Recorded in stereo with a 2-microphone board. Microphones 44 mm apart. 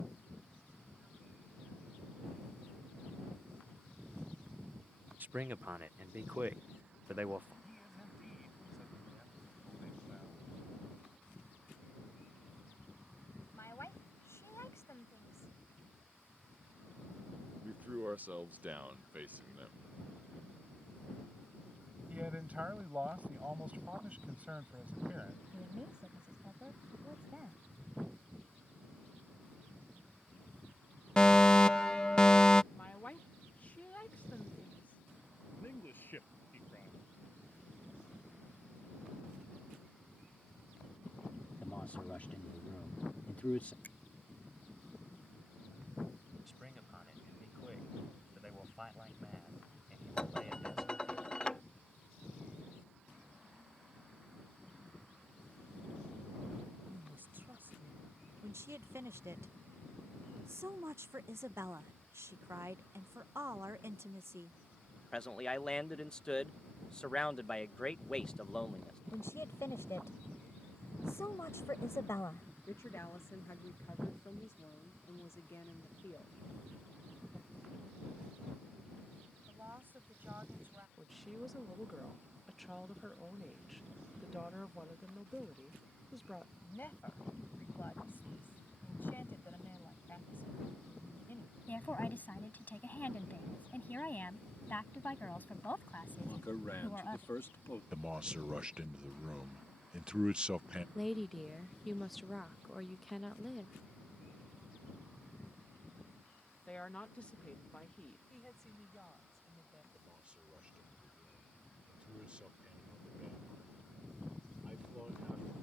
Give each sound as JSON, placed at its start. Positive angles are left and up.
{"t": 5.2, "sound": "a man speaking", "side_deg": -45}
{"t": 7.6, "sound": "a man speaking", "side_deg": 0}
{"t": 13.5, "sound": "a woman speaking", "side_deg": 85}
{"t": 17.6, "sound": "a man speaking", "side_deg": -35}
{"t": 22.1, "sound": "a man speaking", "side_deg": -35}
{"t": 25.5, "sound": "a woman speaking", "side_deg": -25}
{"t": 31.2, "sound": "a fire alarm", "side_deg": 20}
{"t": 32.7, "sound": "a woman speaking", "side_deg": 40}
{"t": 35.6, "sound": "a man speaking", "side_deg": 50}
{"t": 41.6, "sound": "a man speaking", "side_deg": 30}
{"t": 43.8, "sound": "a finger snap", "side_deg": 45}
{"t": 46.5, "sound": "a man speaking", "side_deg": -5}
{"t": 50.2, "sound": "dishes clattering", "side_deg": 20}
{"t": 56.9, "sound": "a woman speaking", "side_deg": -50}
{"t": 58.4, "sound": "a woman speaking", "side_deg": -75}
{"t": 65.1, "sound": "a man speaking", "side_deg": 15}
{"t": 69.1, "sound": "a woman speaking", "side_deg": 80}
{"t": 72.7, "sound": "a woman speaking", "side_deg": 80}
{"t": 79.5, "sound": "a woman speaking", "side_deg": -50}
{"t": 81.0, "sound": "a woman speaking", "side_deg": 5}
{"t": 86.6, "sound": "a woman speaking", "side_deg": 50}
{"t": 91.7, "sound": "a woman speaking", "side_deg": 45}
{"t": 96.2, "sound": "a man speaking", "side_deg": 60}
{"t": 97.9, "sound": "a man speaking", "side_deg": -20}
{"t": 101.0, "sound": "a woman speaking", "side_deg": 5}
{"t": 106.7, "sound": "a woman speaking", "side_deg": 25}
{"t": 108.3, "sound": "a woman speaking", "side_deg": 10}
{"t": 109.9, "sound": "a man speaking", "side_deg": -30}